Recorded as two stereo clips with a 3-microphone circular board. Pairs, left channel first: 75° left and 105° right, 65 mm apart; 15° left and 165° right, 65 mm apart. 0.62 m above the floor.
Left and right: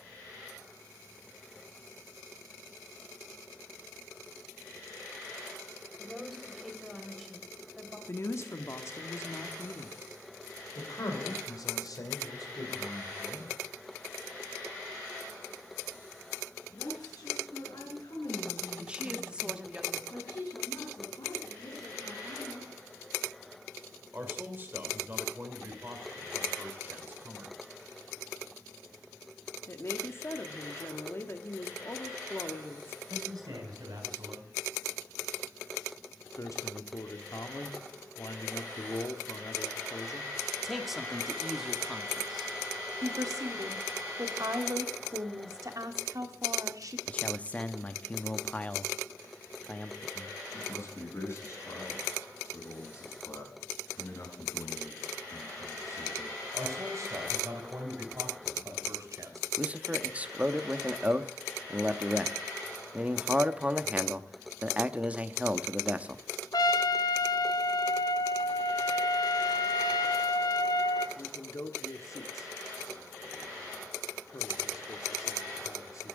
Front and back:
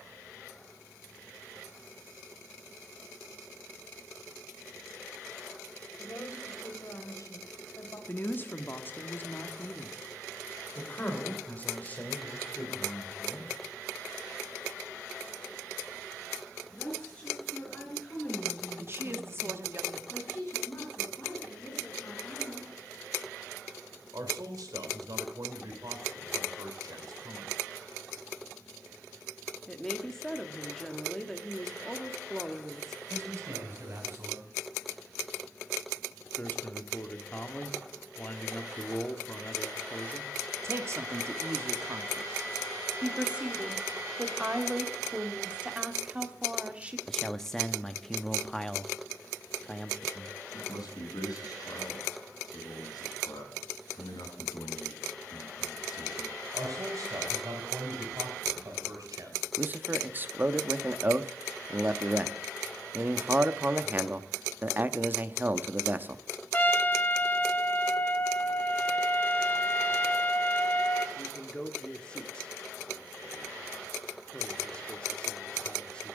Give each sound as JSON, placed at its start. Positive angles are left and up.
{"t": 6.0, "sound": "a woman speaking", "azimuth_deg": -15, "distance_m": 2.5}
{"t": 8.1, "sound": "a woman speaking", "azimuth_deg": 60, "distance_m": 1.0}
{"t": 10.8, "sound": "a man speaking", "azimuth_deg": 80, "distance_m": 2.5}
{"t": 16.7, "sound": "a woman speaking", "azimuth_deg": 95, "distance_m": 7.0}
{"t": 18.8, "sound": "a woman speaking", "azimuth_deg": -170, "distance_m": 1.2}
{"t": 20.1, "sound": "a woman speaking", "azimuth_deg": 70, "distance_m": 5.0}
{"t": 24.1, "sound": "a man speaking", "azimuth_deg": -160, "distance_m": 2.5}
{"t": 29.7, "sound": "a woman speaking", "azimuth_deg": 95, "distance_m": 1.2}
{"t": 33.1, "sound": "a man speaking", "azimuth_deg": -115, "distance_m": 3.5}
{"t": 36.4, "sound": "a man speaking", "azimuth_deg": 70, "distance_m": 1.2}
{"t": 40.6, "sound": "a man speaking", "azimuth_deg": 170, "distance_m": 1.1}
{"t": 43.0, "sound": "a woman speaking", "azimuth_deg": -95, "distance_m": 1.3}
{"t": 47.1, "sound": "a man speaking", "azimuth_deg": 85, "distance_m": 0.7}
{"t": 50.5, "sound": "a man speaking", "azimuth_deg": 30, "distance_m": 5.0}
{"t": 56.5, "sound": "a man speaking", "azimuth_deg": -140, "distance_m": 3.5}
{"t": 59.6, "sound": "a man speaking", "azimuth_deg": -155, "distance_m": 0.7}
{"t": 66.5, "sound": "a trumpet", "azimuth_deg": 80, "distance_m": 0.7}
{"t": 71.2, "sound": "a man speaking", "azimuth_deg": 85, "distance_m": 1.2}